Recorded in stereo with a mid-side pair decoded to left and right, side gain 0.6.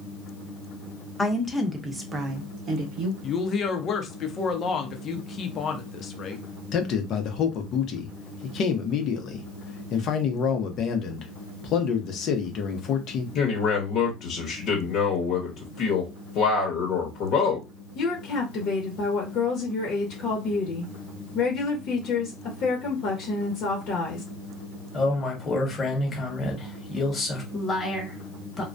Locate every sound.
1.2 s a woman speaking: 20° left, 0.9 m; by 3.1 s 65° right, 1.0 m
3.2 s a woman speaking: 45° left, 0.7 m
6.7 s a man speaking: 55° left, 0.7 m
13.3 s a man speaking: 55° left, 1.0 m
17.9 s a woman speaking: 55° left, 0.9 m
24.9 s a man speaking: 30° left, 1.3 m
27.5 s a woman speaking: 25° left, 1.4 m